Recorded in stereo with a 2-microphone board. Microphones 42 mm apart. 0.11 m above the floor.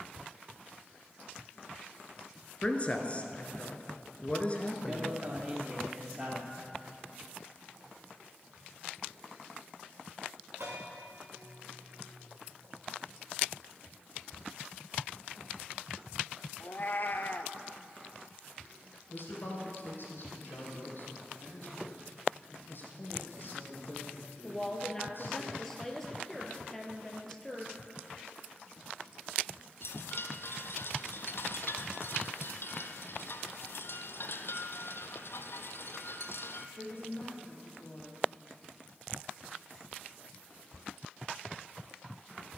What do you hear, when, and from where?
2.6 s a man speaking: 30° left (ahead or behind), 1.2 m
4.9 s a man speaking: 25° right (ahead or behind), 2 m
10.6 s a bell: 75° right (ahead or behind), 3.5 m
16.6 s a cat meowing: 50° left (ahead or behind), 0.5 m
19.1 s a man speaking: 55° left (ahead or behind), 4 m
24.4 s a woman speaking: 10° left (ahead or behind), 1.9 m
29.8 s a chime: 70° left (ahead or behind), 0.7 m
36.8 s a woman speaking: 70° left (ahead or behind), 4 m